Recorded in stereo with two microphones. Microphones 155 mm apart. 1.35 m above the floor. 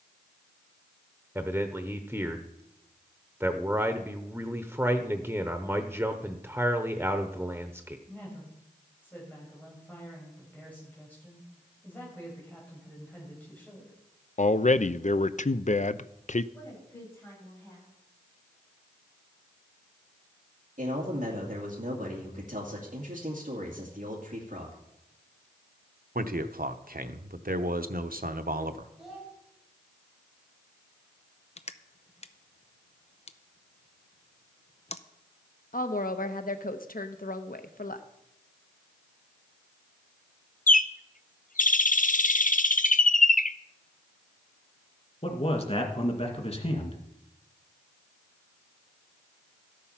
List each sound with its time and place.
1.4 s a man speaking: 15° right (ahead or behind), 0.8 m
8.1 s a woman speaking: 10° left (ahead or behind), 7.5 m
14.4 s a man speaking: 50° left (ahead or behind), 0.5 m
16.5 s a woman speaking: 15° left (ahead or behind), 7.5 m
20.8 s a man speaking: 55° right (ahead or behind), 2.5 m
26.1 s a man speaking: 70° right (ahead or behind), 0.9 m
29.0 s a child speaking: centre (ahead or behind), 5.5 m
31.6 s crushing: 45° left (ahead or behind), 0.6 m
35.7 s a woman speaking: 65° left (ahead or behind), 0.9 m
40.7 s a bird: 60° left (ahead or behind), 0.5 m
45.2 s a man speaking: 40° left (ahead or behind), 2 m